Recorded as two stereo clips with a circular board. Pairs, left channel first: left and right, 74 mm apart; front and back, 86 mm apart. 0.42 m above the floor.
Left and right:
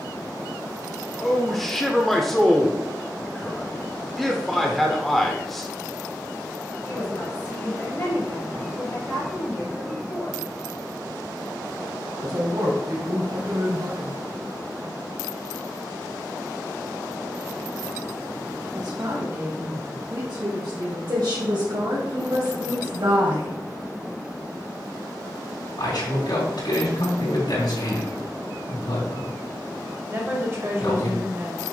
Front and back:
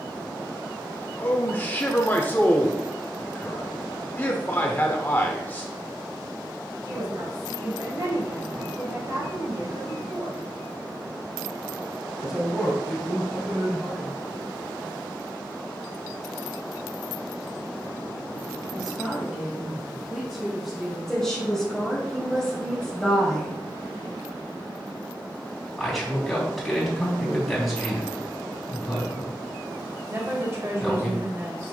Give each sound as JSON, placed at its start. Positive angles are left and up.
{"t": 1.2, "sound": "a man speaking", "azimuth_deg": 5, "distance_m": 0.8}
{"t": 6.8, "sound": "a woman speaking", "azimuth_deg": 145, "distance_m": 2.5}
{"t": 12.2, "sound": "a man speaking", "azimuth_deg": -95, "distance_m": 3.0}
{"t": 18.7, "sound": "a woman speaking", "azimuth_deg": -100, "distance_m": 2.0}
{"t": 21.1, "sound": "a woman speaking", "azimuth_deg": -90, "distance_m": 2.0}
{"t": 25.8, "sound": "a man speaking", "azimuth_deg": 90, "distance_m": 3.0}
{"t": 30.1, "sound": "a woman speaking", "azimuth_deg": -135, "distance_m": 2.0}